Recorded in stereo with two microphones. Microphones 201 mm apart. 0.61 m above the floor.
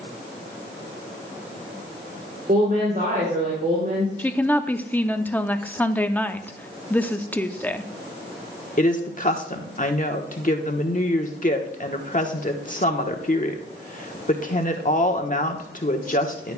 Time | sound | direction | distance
2.5 | a woman speaking | 50° right (ahead or behind) | 3 m
4.2 | a woman speaking | 10° left (ahead or behind) | 0.7 m
8.8 | a woman speaking | 40° left (ahead or behind) | 1.2 m